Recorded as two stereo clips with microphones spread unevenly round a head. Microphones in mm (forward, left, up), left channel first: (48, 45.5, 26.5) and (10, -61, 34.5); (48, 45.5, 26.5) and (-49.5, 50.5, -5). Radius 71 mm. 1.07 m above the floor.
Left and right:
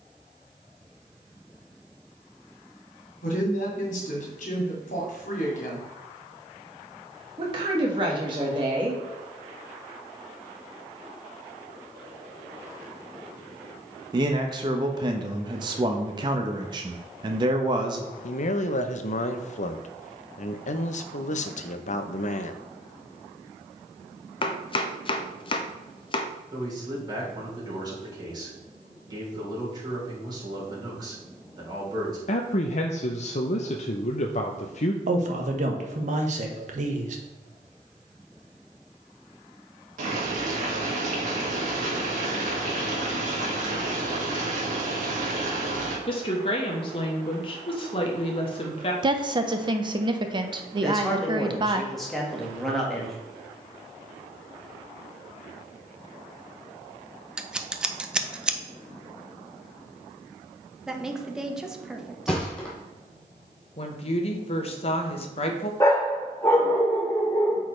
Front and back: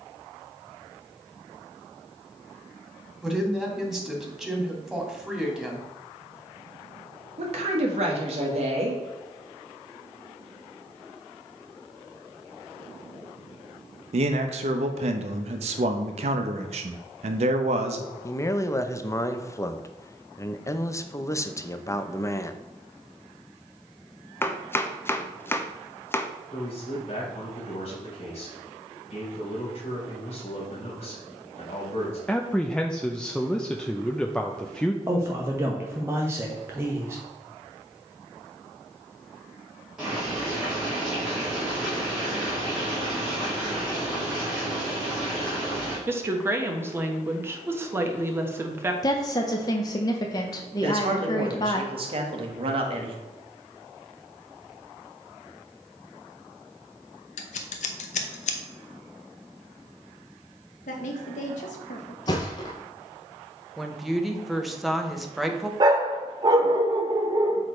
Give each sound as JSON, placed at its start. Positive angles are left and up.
{"t": 3.2, "sound": "a woman speaking", "azimuth_deg": 90, "distance_m": 2.0}
{"t": 7.4, "sound": "a woman speaking", "azimuth_deg": -165, "distance_m": 1.6}
{"t": 14.1, "sound": "a man speaking", "azimuth_deg": -170, "distance_m": 0.8}
{"t": 18.2, "sound": "a man speaking", "azimuth_deg": 60, "distance_m": 0.7}
{"t": 24.4, "sound": "chopping", "azimuth_deg": 75, "distance_m": 0.7}
{"t": 26.5, "sound": "a man speaking", "azimuth_deg": -55, "distance_m": 3.5}
{"t": 32.3, "sound": "a man speaking", "azimuth_deg": 85, "distance_m": 0.6}
{"t": 35.1, "sound": "a man speaking", "azimuth_deg": -120, "distance_m": 1.3}
{"t": 40.0, "sound": "boiling", "azimuth_deg": -105, "distance_m": 2.0}
{"t": 46.1, "sound": "a woman speaking", "azimuth_deg": 115, "distance_m": 1.3}
{"t": 49.0, "sound": "a woman speaking", "azimuth_deg": -70, "distance_m": 0.9}
{"t": 50.8, "sound": "a man speaking", "azimuth_deg": 155, "distance_m": 1.6}
{"t": 57.4, "sound": "scissors", "azimuth_deg": -25, "distance_m": 0.7}
{"t": 60.9, "sound": "a woman speaking", "azimuth_deg": -25, "distance_m": 1.2}
{"t": 62.3, "sound": "a thud", "azimuth_deg": -15, "distance_m": 1.7}
{"t": 63.8, "sound": "a woman speaking", "azimuth_deg": 95, "distance_m": 1.1}
{"t": 65.8, "sound": "a dog barking", "azimuth_deg": 130, "distance_m": 0.8}